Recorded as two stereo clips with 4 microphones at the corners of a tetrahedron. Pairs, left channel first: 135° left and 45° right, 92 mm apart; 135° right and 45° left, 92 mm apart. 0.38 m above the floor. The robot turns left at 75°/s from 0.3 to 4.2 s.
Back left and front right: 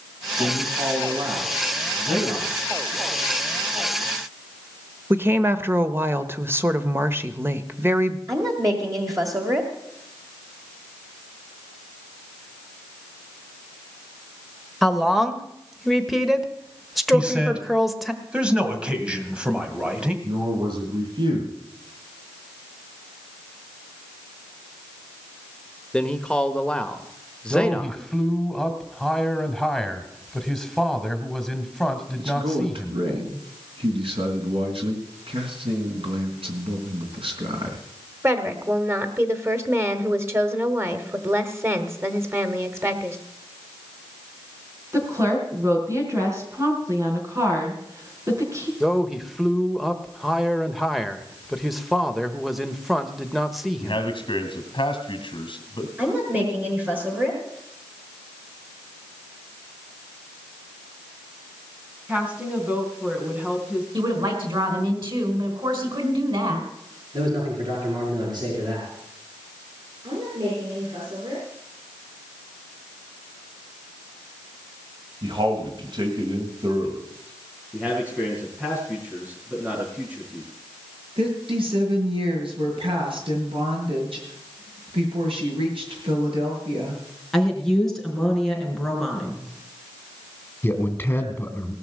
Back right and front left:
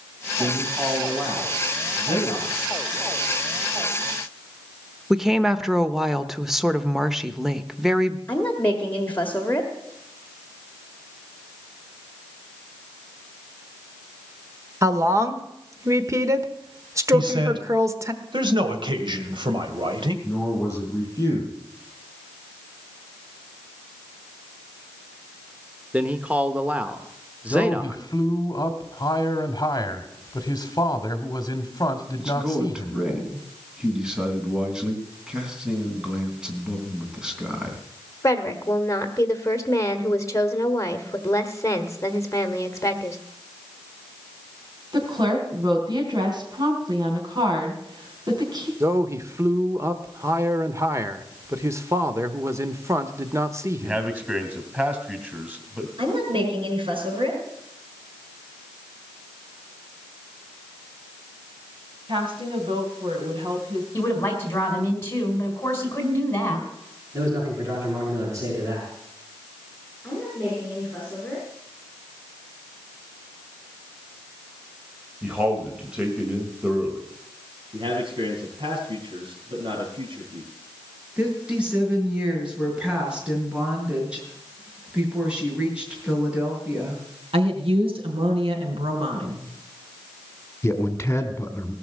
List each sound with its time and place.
0.4 s a man speaking: 15° right, 3.5 m; by 2.6 s straight behind, 3.5 m
5.1 s a woman speaking: 35° right, 0.8 m
8.3 s a woman speaking: 70° right, 1.7 m
14.8 s a woman speaking: 45° left, 1.2 m
17.1 s a man speaking: 30° left, 1.9 m
20.2 s a man speaking: 75° right, 8.5 m
25.9 s a man speaking: 80° left, 0.8 m
27.5 s a man speaking: 135° right, 1.3 m
32.2 s a man speaking: 35° right, 3 m
38.2 s a woman speaking: 95° right, 1.5 m
44.9 s a woman speaking: 10° left, 4.5 m
48.8 s a man speaking: 45° left, 0.9 m
53.8 s a man speaking: 120° left, 2 m
56.0 s a woman speaking: 25° left, 5 m
62.1 s a woman speaking: 30° left, 3 m
63.9 s a woman speaking: 70° right, 4 m
67.1 s a man speaking: 10° right, 5.5 m
70.0 s a woman speaking: 60° right, 6.5 m
75.2 s a man speaking: 35° right, 2.5 m
77.7 s a man speaking: 35° left, 4 m
81.2 s a woman speaking: 35° right, 6 m
87.3 s a woman speaking: 50° left, 4 m
90.6 s a man speaking: straight behind, 1.6 m